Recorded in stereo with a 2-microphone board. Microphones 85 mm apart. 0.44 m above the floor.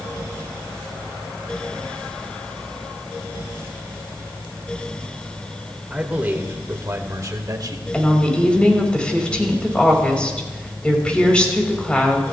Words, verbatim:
I believe, replied Mercer, that she... And on the evening of the fifteenth of August, there pierced through the cloud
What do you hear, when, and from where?
5.9 s a man speaking: 15° right (ahead or behind), 1.4 m; by 7.8 s 50° right (ahead or behind), 1.7 m
7.9 s a woman speaking: 15° left (ahead or behind), 2.5 m